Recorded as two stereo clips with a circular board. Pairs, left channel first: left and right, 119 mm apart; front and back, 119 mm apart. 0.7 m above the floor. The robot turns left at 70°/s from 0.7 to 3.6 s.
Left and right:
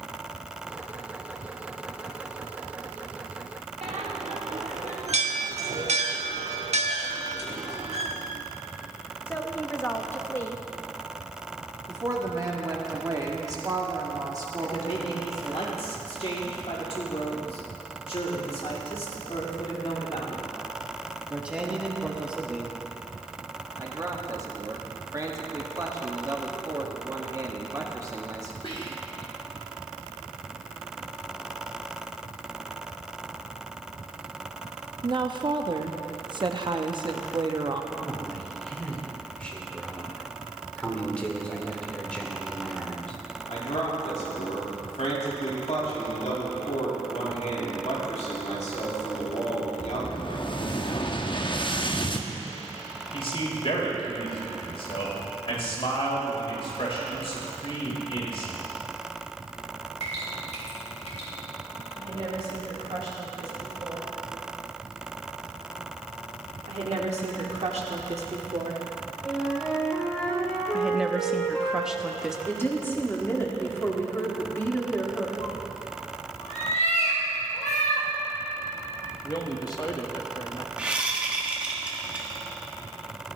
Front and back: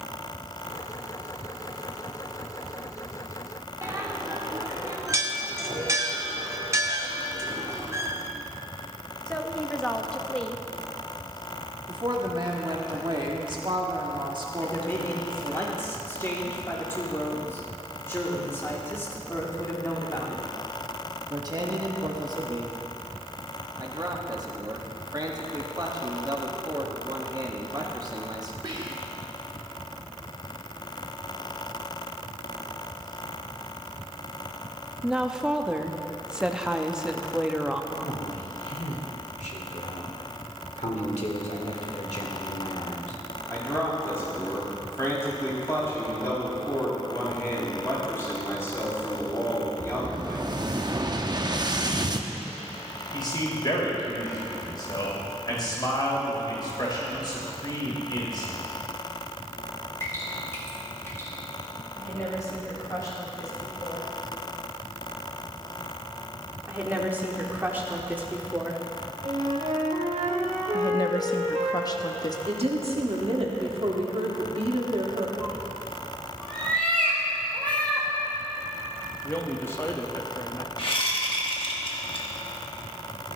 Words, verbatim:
So he resolved to flee. Before the man went away, his father-in-law spoke. There may be these lights exchanged by the two roads. Surely the scientists of Earth would have known about it. We're changing in purpose of me. I dropped, as it were, frantically clutching the double cord with one hand and buttressing myself. Now, Father, said Hyacinth later on. Coming to as I lifted her gently in my arms. I dropped, as it were, frantically clutching the double cord with one hand and buttressing myself to the wall of the other. He seemed very pleased with himself and smiled with an expression of supreme innocence. I had never seen her crushed like this before. I had never seen her crushed like this before. I had never seen her crushed like this. It didn't seem a minute before we heard the beat of their heart. We only decided that for a minute.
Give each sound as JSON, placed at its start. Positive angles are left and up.
{"t": 3.8, "sound": "a bell", "azimuth_deg": -115, "distance_m": 1.0}
{"t": 9.3, "sound": "a woman speaking", "azimuth_deg": 70, "distance_m": 0.7}
{"t": 11.9, "sound": "a woman speaking", "azimuth_deg": -145, "distance_m": 1.6}
{"t": 14.6, "sound": "a man speaking", "azimuth_deg": 65, "distance_m": 2.0}
{"t": 21.3, "sound": "a man speaking", "azimuth_deg": -165, "distance_m": 1.1}
{"t": 23.8, "sound": "a man speaking", "azimuth_deg": -140, "distance_m": 1.3}
{"t": 28.6, "sound": "whispering", "azimuth_deg": 130, "distance_m": 1.5}
{"t": 35.0, "sound": "a woman speaking", "azimuth_deg": -100, "distance_m": 0.7}
{"t": 37.9, "sound": "a man speaking", "azimuth_deg": 10, "distance_m": 1.8}
{"t": 43.5, "sound": "a man speaking", "azimuth_deg": 65, "distance_m": 4.0}
{"t": 49.8, "sound": "an explosion", "azimuth_deg": 130, "distance_m": 0.7}
{"t": 53.1, "sound": "a man speaking", "azimuth_deg": 50, "distance_m": 3.0}
{"t": 60.0, "sound": "dripping", "azimuth_deg": 65, "distance_m": 3.0}
{"t": 62.0, "sound": "a woman speaking", "azimuth_deg": -60, "distance_m": 4.0}
{"t": 66.7, "sound": "a woman speaking", "azimuth_deg": -105, "distance_m": 1.5}
{"t": 69.2, "sound": "a flute", "azimuth_deg": 165, "distance_m": 1.9}
{"t": 70.7, "sound": "a woman speaking", "azimuth_deg": -10, "distance_m": 0.7}
{"t": 72.5, "sound": "a woman speaking", "azimuth_deg": 160, "distance_m": 1.5}
{"t": 75.4, "sound": "a cat meowing", "azimuth_deg": 80, "distance_m": 3.0}
{"t": 79.2, "sound": "a man speaking", "azimuth_deg": 60, "distance_m": 1.0}
{"t": 80.8, "sound": "a whoosh", "azimuth_deg": -15, "distance_m": 1.4}